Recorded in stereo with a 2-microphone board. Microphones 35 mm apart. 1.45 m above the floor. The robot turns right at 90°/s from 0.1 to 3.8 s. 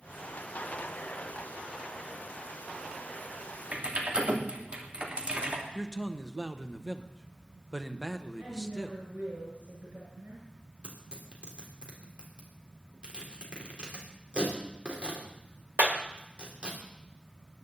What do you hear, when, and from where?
3.7 s typing on a keyboard: 45° right (ahead or behind), 3 m; by 5.6 s 35° right (ahead or behind), 3 m
5.8 s a man speaking: 5° right (ahead or behind), 1.2 m
8.4 s a woman speaking: 70° right (ahead or behind), 7 m
10.8 s tearing paper: 35° right (ahead or behind), 4 m
15.8 s a clap: 55° right (ahead or behind), 1.8 m